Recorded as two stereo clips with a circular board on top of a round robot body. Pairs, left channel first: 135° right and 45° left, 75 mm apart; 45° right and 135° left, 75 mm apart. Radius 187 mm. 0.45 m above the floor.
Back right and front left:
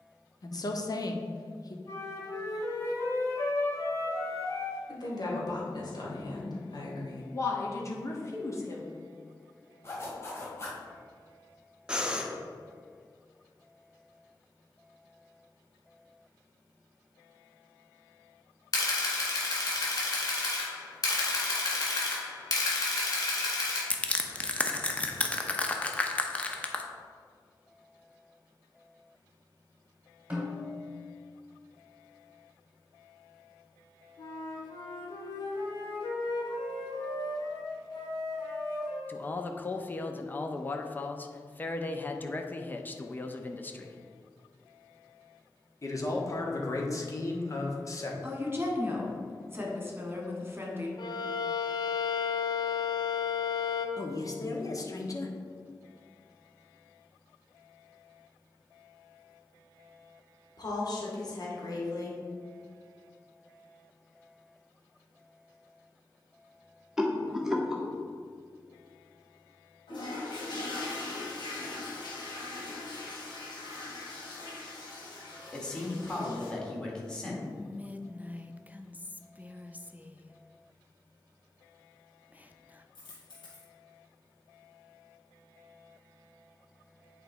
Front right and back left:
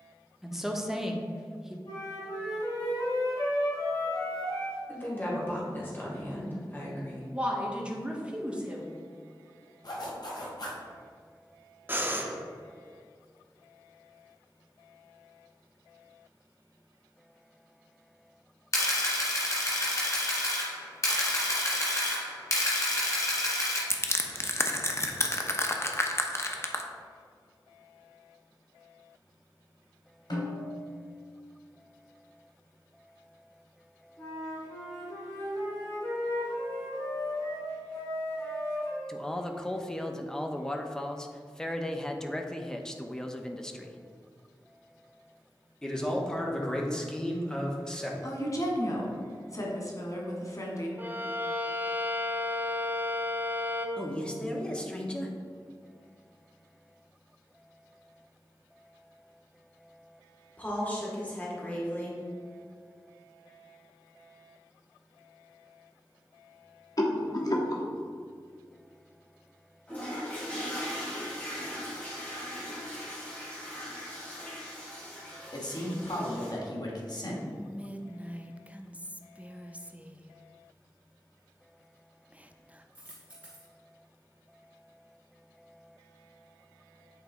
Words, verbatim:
And so saying, he... Good thing to have a botanist on hand, I agree. Why did you refuse him? To all the coal fields and all the waterfalls, Faraday had directly hitched the wheels of industry. It is all part of a great scheme of separate. Oh, Eugenio, said Miss Miller with a friendly... Oh, yes, there is, stranger. Paul shook his head gravely. It seemed probable that he would consent. Midnight conspiracy. Midnight.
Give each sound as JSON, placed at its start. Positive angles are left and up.
{"t": 0.4, "sound": "a woman speaking", "azimuth_deg": -140, "distance_m": 1.2}
{"t": 1.9, "sound": "a flute", "azimuth_deg": -80, "distance_m": 2.5}
{"t": 4.9, "sound": "a woman speaking", "azimuth_deg": -110, "distance_m": 2.5}
{"t": 7.3, "sound": "a woman speaking", "azimuth_deg": -155, "distance_m": 1.6}
{"t": 9.8, "sound": "a zipper", "azimuth_deg": -80, "distance_m": 1.7}
{"t": 11.9, "sound": "breathing", "azimuth_deg": 110, "distance_m": 1.1}
{"t": 18.7, "sound": "a camera shutter", "azimuth_deg": -95, "distance_m": 1.8}
{"t": 23.9, "sound": "crushing", "azimuth_deg": -70, "distance_m": 1.0}
{"t": 30.3, "sound": "a snare drum", "azimuth_deg": -25, "distance_m": 2.0}
{"t": 34.2, "sound": "a flute", "azimuth_deg": -105, "distance_m": 2.0}
{"t": 39.1, "sound": "a man speaking", "azimuth_deg": -115, "distance_m": 0.9}
{"t": 45.8, "sound": "a man speaking", "azimuth_deg": -120, "distance_m": 1.6}
{"t": 48.2, "sound": "a woman speaking", "azimuth_deg": -10, "distance_m": 1.9}
{"t": 51.0, "sound": "a violin", "azimuth_deg": -160, "distance_m": 0.6}
{"t": 54.0, "sound": "a man speaking", "azimuth_deg": -120, "distance_m": 1.3}
{"t": 60.6, "sound": "a woman speaking", "azimuth_deg": -115, "distance_m": 1.9}
{"t": 67.0, "sound": "a rattle", "azimuth_deg": -40, "distance_m": 1.5}
{"t": 69.9, "sound": "a toilet flushing", "azimuth_deg": -115, "distance_m": 2.5}
{"t": 75.5, "sound": "a man speaking", "azimuth_deg": -55, "distance_m": 2.0}
{"t": 77.4, "sound": "whispering", "azimuth_deg": 85, "distance_m": 0.7}
{"t": 83.0, "sound": "a dropped coin", "azimuth_deg": -150, "distance_m": 1.9}